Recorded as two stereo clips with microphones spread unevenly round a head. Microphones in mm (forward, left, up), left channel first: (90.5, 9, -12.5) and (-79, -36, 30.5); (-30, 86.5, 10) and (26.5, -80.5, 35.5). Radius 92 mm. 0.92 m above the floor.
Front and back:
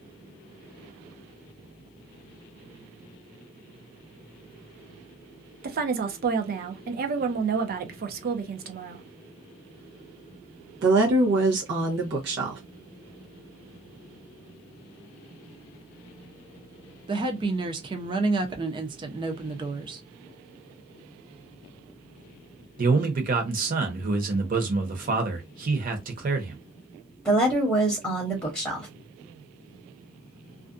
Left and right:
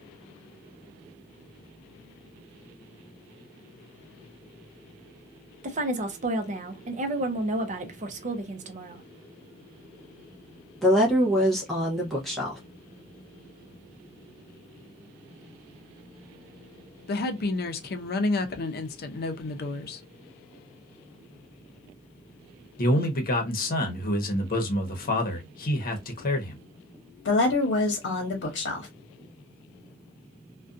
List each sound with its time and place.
5.6 s a woman speaking: 125° right, 0.6 m
10.8 s a woman speaking: 170° right, 0.8 m
17.1 s a woman speaking: 125° left, 0.6 m
22.8 s a man speaking: 145° left, 0.9 m
27.2 s a woman speaking: 95° left, 0.9 m